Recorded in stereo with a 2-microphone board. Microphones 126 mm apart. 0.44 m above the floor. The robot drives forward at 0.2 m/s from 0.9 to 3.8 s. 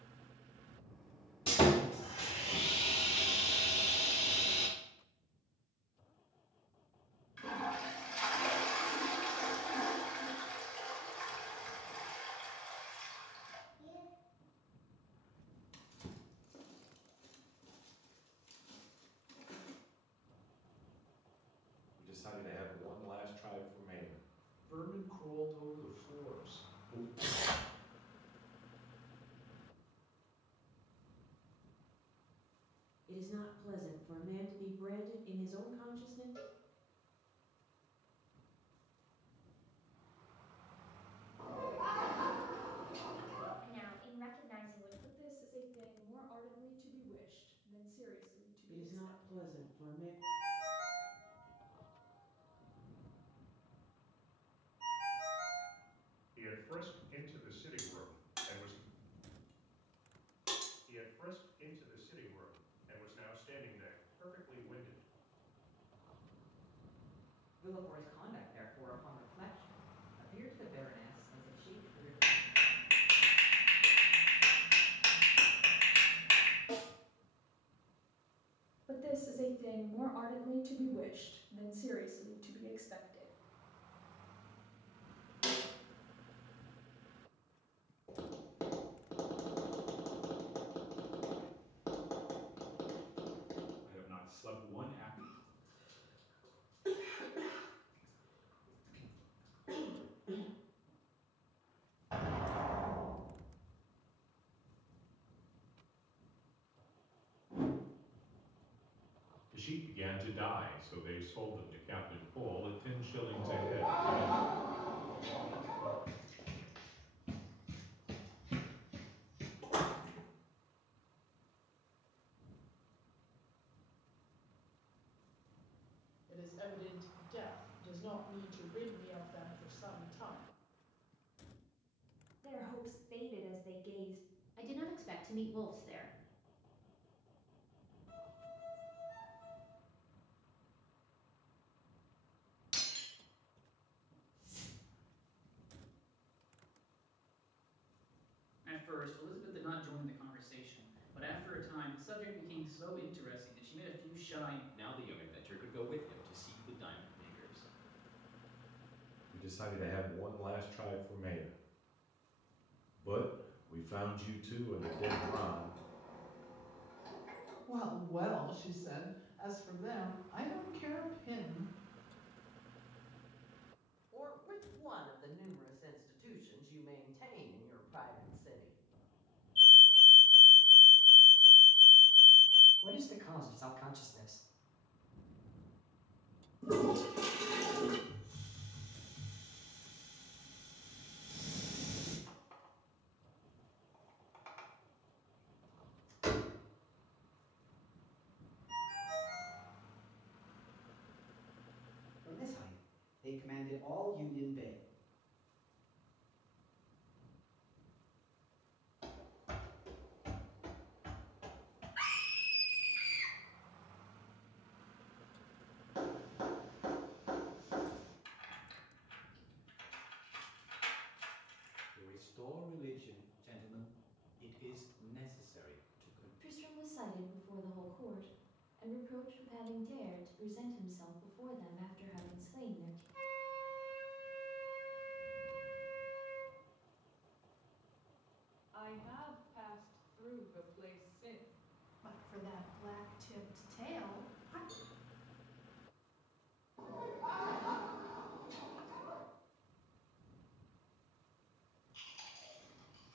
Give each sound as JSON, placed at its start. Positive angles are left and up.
{"t": 1.5, "sound": "sawing", "side_deg": 45, "distance_m": 0.7}
{"t": 7.4, "sound": "a toilet flushing", "side_deg": 5, "distance_m": 0.6}
{"t": 13.8, "sound": "a child speaking", "side_deg": -60, "distance_m": 1.8}
{"t": 15.7, "sound": "a drawer", "side_deg": 50, "distance_m": 0.6}
{"t": 22.0, "sound": "a man speaking", "side_deg": -25, "distance_m": 1.0}
{"t": 24.7, "sound": "a woman speaking", "side_deg": 0, "distance_m": 0.9}
{"t": 27.2, "sound": "tearing paper", "side_deg": -35, "distance_m": 0.6}
{"t": 33.1, "sound": "a woman speaking", "side_deg": -30, "distance_m": 0.7}
{"t": 36.4, "sound": "a cowbell", "side_deg": -30, "distance_m": 0.7}
{"t": 41.4, "sound": "laughter", "side_deg": -30, "distance_m": 1.6}
{"t": 43.6, "sound": "a woman speaking", "side_deg": 10, "distance_m": 0.8}
{"t": 45.0, "sound": "a woman speaking", "side_deg": -50, "distance_m": 1.8}
{"t": 48.7, "sound": "a woman speaking", "side_deg": -45, "distance_m": 1.7}
{"t": 50.2, "sound": "a ringtone", "side_deg": -55, "distance_m": 1.0}
{"t": 56.4, "sound": "a man speaking", "side_deg": -45, "distance_m": 1.8}
{"t": 57.8, "sound": "a crack", "side_deg": -5, "distance_m": 0.6}
{"t": 60.9, "sound": "a man speaking", "side_deg": -20, "distance_m": 1.5}
{"t": 67.6, "sound": "a man speaking", "side_deg": -15, "distance_m": 0.9}
{"t": 72.2, "sound": "a clap", "side_deg": 20, "distance_m": 0.9}
{"t": 76.7, "sound": "a snare drum", "side_deg": 70, "distance_m": 0.6}
{"t": 78.9, "sound": "a woman speaking", "side_deg": -20, "distance_m": 1.0}
{"t": 85.4, "sound": "a snare drum", "side_deg": 10, "distance_m": 0.8}
{"t": 88.1, "sound": "tapping", "side_deg": 25, "distance_m": 0.7}
{"t": 93.8, "sound": "a man speaking", "side_deg": -30, "distance_m": 0.9}
{"t": 95.2, "sound": "a cough", "side_deg": -25, "distance_m": 0.8}
{"t": 102.1, "sound": "an explosion", "side_deg": -30, "distance_m": 0.8}
{"t": 107.5, "sound": "a whoosh", "side_deg": -50, "distance_m": 1.3}
{"t": 109.5, "sound": "a man speaking", "side_deg": -30, "distance_m": 1.0}
{"t": 113.3, "sound": "laughter", "side_deg": -30, "distance_m": 1.6}
{"t": 116.1, "sound": "running footsteps", "side_deg": 20, "distance_m": 1.2}
{"t": 119.6, "sound": "a splash", "side_deg": -80, "distance_m": 1.3}
{"t": 126.3, "sound": "a woman speaking", "side_deg": 40, "distance_m": 0.9}
{"t": 132.4, "sound": "a woman speaking", "side_deg": -20, "distance_m": 0.8}
{"t": 134.6, "sound": "a woman speaking", "side_deg": 5, "distance_m": 1.1}
{"t": 138.1, "sound": "a violin", "side_deg": 15, "distance_m": 1.3}
{"t": 142.7, "sound": "breaking glass", "side_deg": 35, "distance_m": 1.0}
{"t": 144.3, "sound": "a whoosh", "side_deg": -50, "distance_m": 1.4}
{"t": 148.6, "sound": "a man speaking", "side_deg": 5, "distance_m": 1.5}
{"t": 154.7, "sound": "a man speaking", "side_deg": 0, "distance_m": 1.1}
{"t": 159.3, "sound": "a man speaking", "side_deg": 25, "distance_m": 1.1}
{"t": 164.8, "sound": "a sliding door", "side_deg": -10, "distance_m": 1.1}
{"t": 167.7, "sound": "a woman speaking", "side_deg": -20, "distance_m": 1.2}
{"t": 174.1, "sound": "a woman speaking", "side_deg": -30, "distance_m": 1.2}
{"t": 179.6, "sound": "a fire alarm", "side_deg": -25, "distance_m": 1.8}
{"t": 182.8, "sound": "a man speaking", "side_deg": -30, "distance_m": 1.5}
{"t": 186.6, "sound": "a toilet flushing", "side_deg": -30, "distance_m": 0.6}
{"t": 188.1, "sound": "a hiss", "side_deg": -35, "distance_m": 1.0}
{"t": 192.3, "sound": "a running tap", "side_deg": -20, "distance_m": 0.7}
{"t": 196.2, "sound": "a door slam", "side_deg": -25, "distance_m": 0.7}
{"t": 198.7, "sound": "a ringtone", "side_deg": -55, "distance_m": 1.8}
{"t": 202.2, "sound": "a man speaking", "side_deg": 20, "distance_m": 1.4}
{"t": 209.0, "sound": "running footsteps", "side_deg": -55, "distance_m": 0.7}
{"t": 211.9, "sound": "a scream", "side_deg": 15, "distance_m": 1.4}
{"t": 215.9, "sound": "dripping", "side_deg": -55, "distance_m": 1.8}
{"t": 218.2, "sound": "keys jangling", "side_deg": 45, "distance_m": 0.6}
{"t": 221.9, "sound": "a man speaking", "side_deg": 20, "distance_m": 1.2}
{"t": 226.4, "sound": "a woman speaking", "side_deg": -35, "distance_m": 1.5}
{"t": 233.1, "sound": "a flute", "side_deg": -5, "distance_m": 1.2}
{"t": 238.7, "sound": "a woman speaking", "side_deg": -50, "distance_m": 1.4}
{"t": 242.0, "sound": "a woman speaking", "side_deg": -5, "distance_m": 0.8}
{"t": 244.7, "sound": "a cowbell", "side_deg": -40, "distance_m": 1.8}
{"t": 246.8, "sound": "laughter", "side_deg": -30, "distance_m": 0.9}
{"t": 251.9, "sound": "chewing", "side_deg": 25, "distance_m": 1.1}